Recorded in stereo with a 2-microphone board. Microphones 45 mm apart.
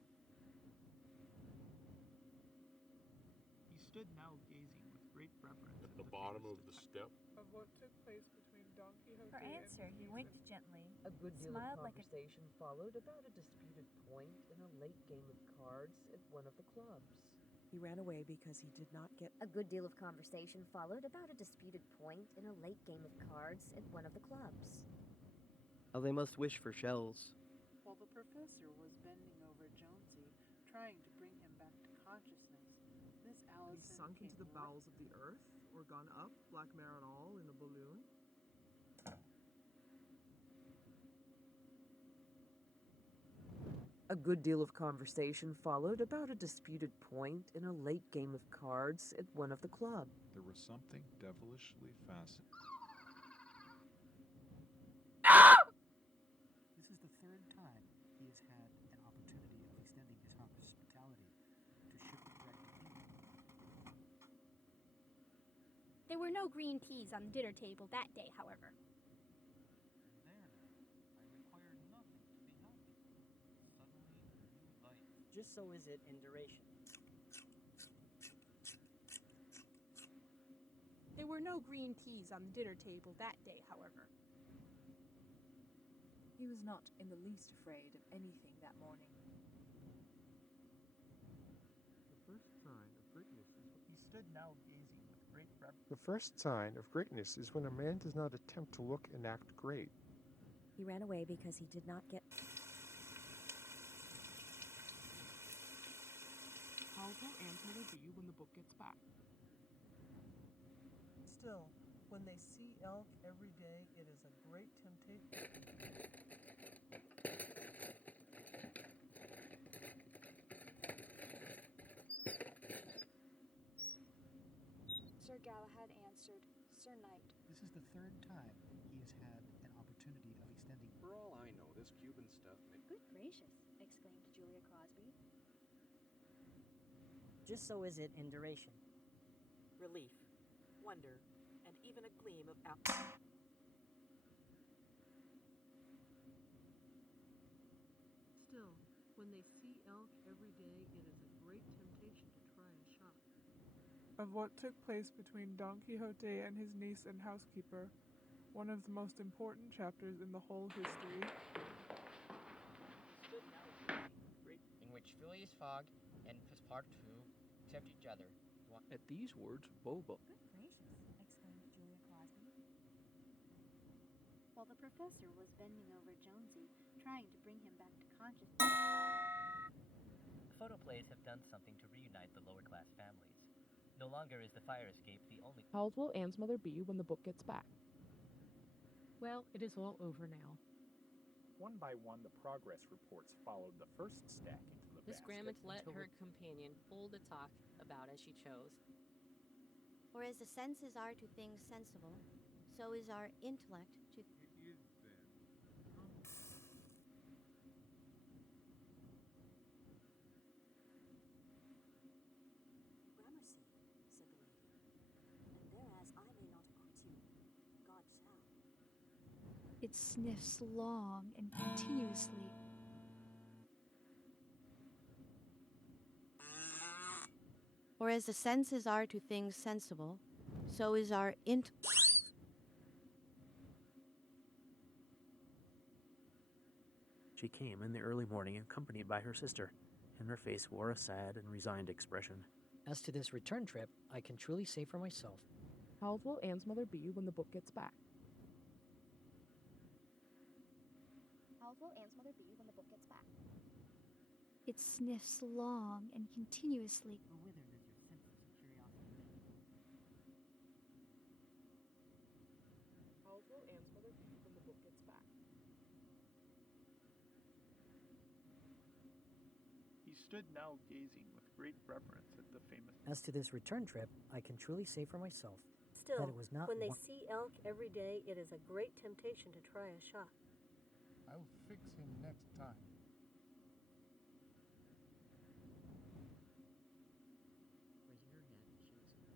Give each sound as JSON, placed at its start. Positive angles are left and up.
{"t": 3.7, "sound": "a man speaking", "side_deg": -15}
{"t": 5.8, "sound": "a man speaking", "side_deg": -15}
{"t": 7.4, "sound": "a woman speaking", "side_deg": 35}
{"t": 9.3, "sound": "a woman speaking", "side_deg": -55}
{"t": 11.0, "sound": "a woman speaking", "side_deg": -15}
{"t": 17.7, "sound": "a woman speaking", "side_deg": 55}
{"t": 19.4, "sound": "a woman speaking", "side_deg": 80}
{"t": 25.9, "sound": "a man speaking", "side_deg": 30}
{"t": 27.9, "sound": "a woman speaking", "side_deg": -45}
{"t": 33.7, "sound": "a woman speaking", "side_deg": -75}
{"t": 39.0, "sound": "a door slam", "side_deg": -60}
{"t": 44.1, "sound": "a woman speaking", "side_deg": -85}
{"t": 50.3, "sound": "a man speaking", "side_deg": 15}
{"t": 52.5, "sound": "laughter", "side_deg": 25}
{"t": 55.2, "sound": "a scream", "side_deg": -35}
{"t": 56.8, "sound": "a man speaking", "side_deg": -55}
{"t": 62.0, "sound": "a rattle", "side_deg": -70}
{"t": 66.1, "sound": "a woman speaking", "side_deg": 45}
{"t": 70.0, "sound": "a man speaking", "side_deg": -35}
{"t": 75.3, "sound": "a man speaking", "side_deg": 60}
{"t": 76.9, "sound": "chewing", "side_deg": 80}
{"t": 81.2, "sound": "a woman speaking", "side_deg": -90}
{"t": 86.4, "sound": "a woman speaking", "side_deg": 90}
{"t": 92.1, "sound": "a man speaking", "side_deg": 45}
{"t": 93.9, "sound": "a man speaking", "side_deg": -85}
{"t": 95.9, "sound": "a man speaking", "side_deg": 80}
{"t": 100.8, "sound": "a woman speaking", "side_deg": 50}
{"t": 102.3, "sound": "frying", "side_deg": -75}
{"t": 107.0, "sound": "a woman speaking", "side_deg": 30}
{"t": 111.3, "sound": "a woman speaking", "side_deg": 70}
{"t": 115.3, "sound": "a drawer", "side_deg": 35}
{"t": 122.1, "sound": "a bird", "side_deg": 30}
{"t": 125.2, "sound": "a woman speaking", "side_deg": -15}
{"t": 127.5, "sound": "a man speaking", "side_deg": 10}
{"t": 131.0, "sound": "a man speaking", "side_deg": -15}
{"t": 132.9, "sound": "a woman speaking", "side_deg": 25}
{"t": 137.5, "sound": "a man speaking", "side_deg": -65}
{"t": 139.8, "sound": "a man speaking", "side_deg": 40}
{"t": 142.8, "sound": "a clap", "side_deg": -70}
{"t": 148.4, "sound": "a woman speaking", "side_deg": -25}
{"t": 154.2, "sound": "a woman speaking", "side_deg": -60}
{"t": 160.7, "sound": "running footsteps", "side_deg": -15}
{"t": 163.1, "sound": "a man speaking", "side_deg": 30}
{"t": 164.8, "sound": "a man speaking", "side_deg": -20}
{"t": 168.9, "sound": "a man speaking", "side_deg": 5}
{"t": 170.3, "sound": "a woman speaking", "side_deg": -55}
{"t": 174.6, "sound": "a woman speaking", "side_deg": -40}
{"t": 178.6, "sound": "a bell", "side_deg": -55}
{"t": 180.5, "sound": "a man speaking", "side_deg": 35}
{"t": 185.7, "sound": "a woman speaking", "side_deg": 5}
{"t": 189.2, "sound": "a woman speaking", "side_deg": 30}
{"t": 191.6, "sound": "a man speaking", "side_deg": -75}
{"t": 195.1, "sound": "a man speaking", "side_deg": 0}
{"t": 200.1, "sound": "a woman speaking", "side_deg": -5}
{"t": 204.3, "sound": "a man speaking", "side_deg": 40}
{"t": 206.2, "sound": "a hiss", "side_deg": 75}
{"t": 213.2, "sound": "a woman speaking", "side_deg": 75}
{"t": 219.8, "sound": "a woman speaking", "side_deg": 20}
{"t": 221.5, "sound": "a guitar", "side_deg": 35}
{"t": 226.4, "sound": "a squeak", "side_deg": 40}
{"t": 228.0, "sound": "a woman speaking", "side_deg": -5}
{"t": 231.8, "sound": "a siren", "side_deg": -70}
{"t": 237.4, "sound": "a man speaking", "side_deg": 55}
{"t": 242.9, "sound": "a man speaking", "side_deg": 15}
{"t": 246.0, "sound": "a woman speaking", "side_deg": 65}
{"t": 251.6, "sound": "a woman speaking", "side_deg": -75}
{"t": 254.7, "sound": "a woman speaking", "side_deg": 25}
{"t": 257.3, "sound": "a man speaking", "side_deg": -35}
{"t": 263.2, "sound": "a woman speaking", "side_deg": -60}
{"t": 270.1, "sound": "a man speaking", "side_deg": -30}
{"t": 273.1, "sound": "a man speaking", "side_deg": -65}
{"t": 275.9, "sound": "a woman speaking", "side_deg": -45}
{"t": 281.3, "sound": "a man speaking", "side_deg": 0}
{"t": 288.1, "sound": "a man speaking", "side_deg": -30}